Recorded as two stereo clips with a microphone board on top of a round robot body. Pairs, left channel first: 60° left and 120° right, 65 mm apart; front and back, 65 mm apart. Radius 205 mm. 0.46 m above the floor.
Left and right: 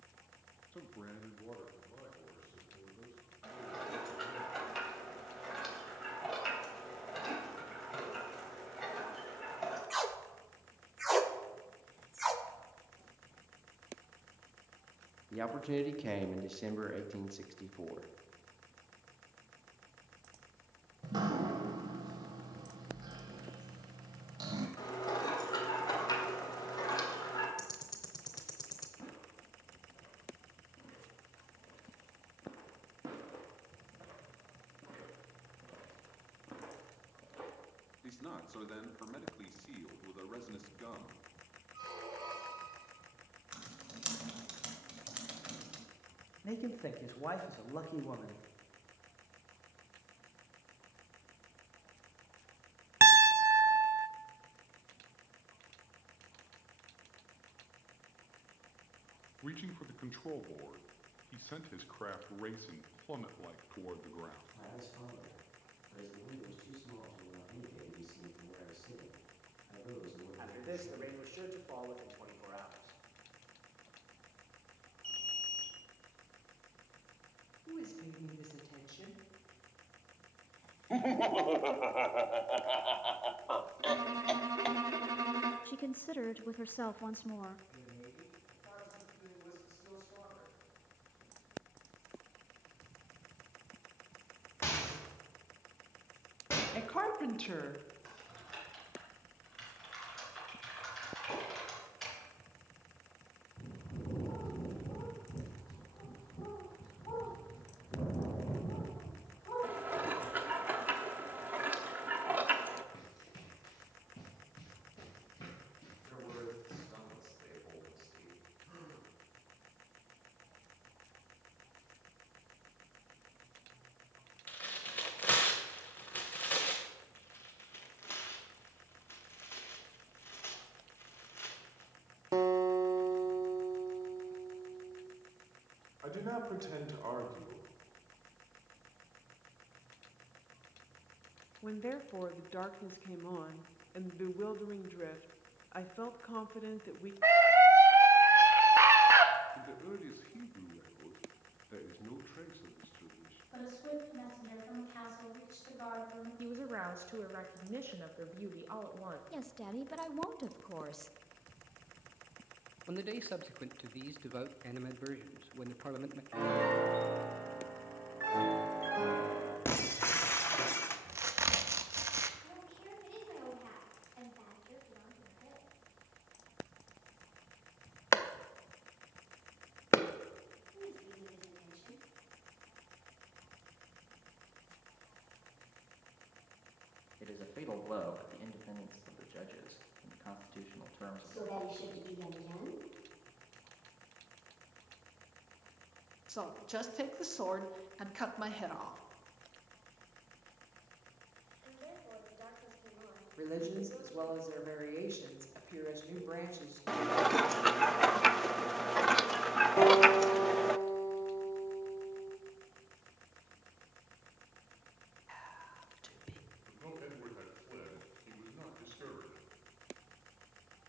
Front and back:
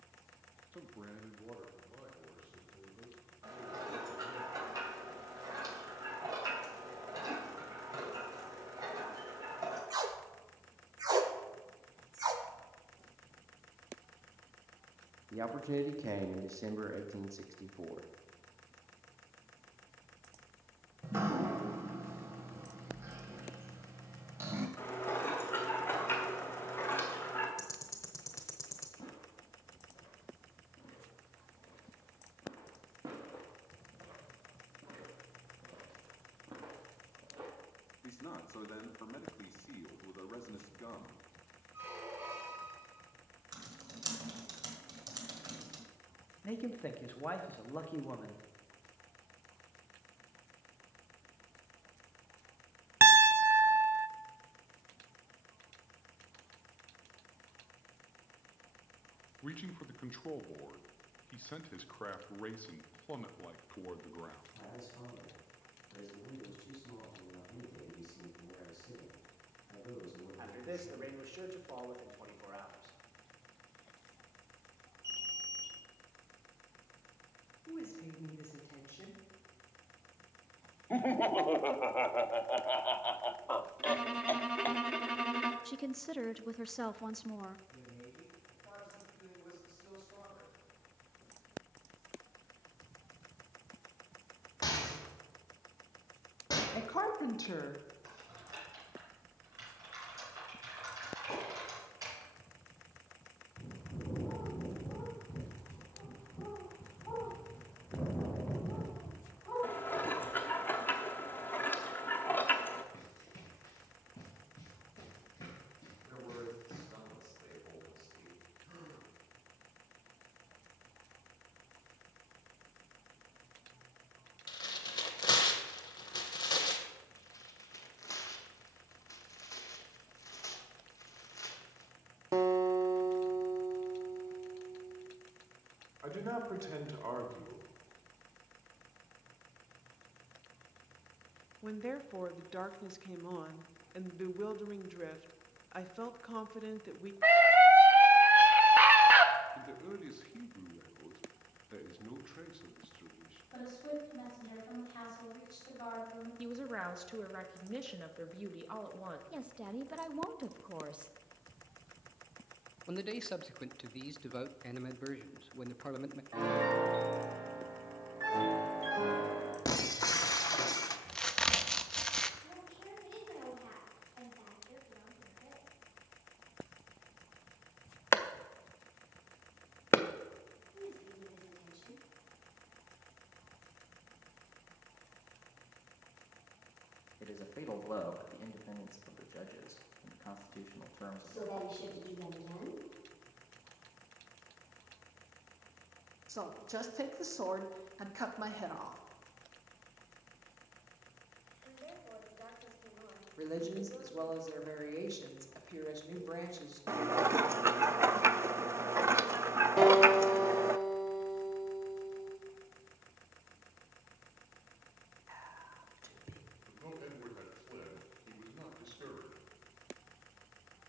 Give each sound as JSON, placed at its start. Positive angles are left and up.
{"t": 0.7, "sound": "a man speaking", "azimuth_deg": 125, "distance_m": 1.1}
{"t": 3.4, "sound": "dishes clattering", "azimuth_deg": 150, "distance_m": 2.5}
{"t": 9.9, "sound": "tape being pulled", "azimuth_deg": 155, "distance_m": 0.5}
{"t": 15.3, "sound": "a man speaking", "azimuth_deg": 155, "distance_m": 1.1}
{"t": 21.0, "sound": "dripping", "azimuth_deg": -125, "distance_m": 0.6}
{"t": 24.8, "sound": "dishes clattering", "azimuth_deg": 55, "distance_m": 1.8}
{"t": 27.6, "sound": "ticking", "azimuth_deg": 40, "distance_m": 0.9}
{"t": 29.0, "sound": "footsteps", "azimuth_deg": 15, "distance_m": 6.0}
{"t": 33.0, "sound": "footsteps", "azimuth_deg": -160, "distance_m": 3.5}
{"t": 38.0, "sound": "a man speaking", "azimuth_deg": -30, "distance_m": 1.4}
{"t": 41.7, "sound": "a squeak", "azimuth_deg": -130, "distance_m": 1.7}
{"t": 43.5, "sound": "typing on a keyboard", "azimuth_deg": 165, "distance_m": 1.7}
{"t": 46.4, "sound": "a man speaking", "azimuth_deg": 50, "distance_m": 1.4}
{"t": 53.0, "sound": "a piano", "azimuth_deg": -145, "distance_m": 0.7}
{"t": 59.4, "sound": "a man speaking", "azimuth_deg": 40, "distance_m": 1.0}
{"t": 64.5, "sound": "a man speaking", "azimuth_deg": 35, "distance_m": 5.5}
{"t": 70.4, "sound": "a man speaking", "azimuth_deg": -155, "distance_m": 1.9}
{"t": 75.0, "sound": "an alarm", "azimuth_deg": 135, "distance_m": 4.5}
{"t": 77.7, "sound": "a woman speaking", "azimuth_deg": 50, "distance_m": 2.0}
{"t": 80.9, "sound": "laughter", "azimuth_deg": -10, "distance_m": 0.7}
{"t": 83.8, "sound": "a violin", "azimuth_deg": -100, "distance_m": 1.1}
{"t": 85.7, "sound": "a woman speaking", "azimuth_deg": 85, "distance_m": 0.7}
{"t": 87.7, "sound": "a man speaking", "azimuth_deg": 105, "distance_m": 4.0}
{"t": 94.6, "sound": "a rattle", "azimuth_deg": 10, "distance_m": 2.0}
{"t": 96.7, "sound": "a woman speaking", "azimuth_deg": -15, "distance_m": 1.2}
{"t": 98.0, "sound": "typing on a keyboard", "azimuth_deg": 145, "distance_m": 3.0}
{"t": 101.3, "sound": "a splash", "azimuth_deg": 30, "distance_m": 6.0}
{"t": 103.6, "sound": "a bird", "azimuth_deg": 65, "distance_m": 2.5}
{"t": 109.6, "sound": "dishes clattering", "azimuth_deg": -60, "distance_m": 1.1}
{"t": 112.9, "sound": "running footsteps", "azimuth_deg": 50, "distance_m": 4.0}
{"t": 116.1, "sound": "a man speaking", "azimuth_deg": 160, "distance_m": 5.0}
{"t": 118.6, "sound": "a gasp", "azimuth_deg": 165, "distance_m": 5.0}
{"t": 124.5, "sound": "tearing paper", "azimuth_deg": -5, "distance_m": 0.8}
{"t": 127.2, "sound": "tearing paper", "azimuth_deg": 15, "distance_m": 1.7}
{"t": 132.3, "sound": "a guitar", "azimuth_deg": -145, "distance_m": 0.6}
{"t": 136.0, "sound": "a man speaking", "azimuth_deg": -145, "distance_m": 2.0}
{"t": 141.6, "sound": "a woman speaking", "azimuth_deg": 100, "distance_m": 0.9}
{"t": 147.2, "sound": "a scream", "azimuth_deg": -135, "distance_m": 1.5}
{"t": 149.5, "sound": "a man speaking", "azimuth_deg": 110, "distance_m": 1.5}
{"t": 153.5, "sound": "a woman speaking", "azimuth_deg": 15, "distance_m": 4.0}
{"t": 156.4, "sound": "a woman speaking", "azimuth_deg": -105, "distance_m": 1.2}
{"t": 159.3, "sound": "a woman speaking", "azimuth_deg": 140, "distance_m": 0.9}
{"t": 162.9, "sound": "a man speaking", "azimuth_deg": -75, "distance_m": 0.8}
{"t": 166.3, "sound": "a piano", "azimuth_deg": 180, "distance_m": 3.0}
{"t": 169.7, "sound": "breaking glass", "azimuth_deg": 10, "distance_m": 1.0}
{"t": 171.1, "sound": "a crack", "azimuth_deg": -80, "distance_m": 0.9}
{"t": 172.4, "sound": "a woman speaking", "azimuth_deg": 170, "distance_m": 3.5}
{"t": 178.1, "sound": "a clap", "azimuth_deg": 35, "distance_m": 0.7}
{"t": 180.7, "sound": "a woman speaking", "azimuth_deg": 175, "distance_m": 4.5}
{"t": 187.2, "sound": "a man speaking", "azimuth_deg": 5, "distance_m": 1.2}
{"t": 191.2, "sound": "a woman speaking", "azimuth_deg": 25, "distance_m": 6.0}
{"t": 196.3, "sound": "a woman speaking", "azimuth_deg": 160, "distance_m": 1.4}
{"t": 201.6, "sound": "a woman speaking", "azimuth_deg": -145, "distance_m": 3.5}
{"t": 203.4, "sound": "a woman speaking", "azimuth_deg": -165, "distance_m": 2.0}
{"t": 206.9, "sound": "dishes clattering", "azimuth_deg": 145, "distance_m": 0.5}
{"t": 209.8, "sound": "a guitar", "azimuth_deg": 85, "distance_m": 1.3}
{"t": 215.3, "sound": "whispering", "azimuth_deg": 140, "distance_m": 1.2}
{"t": 216.7, "sound": "a man speaking", "azimuth_deg": -175, "distance_m": 2.5}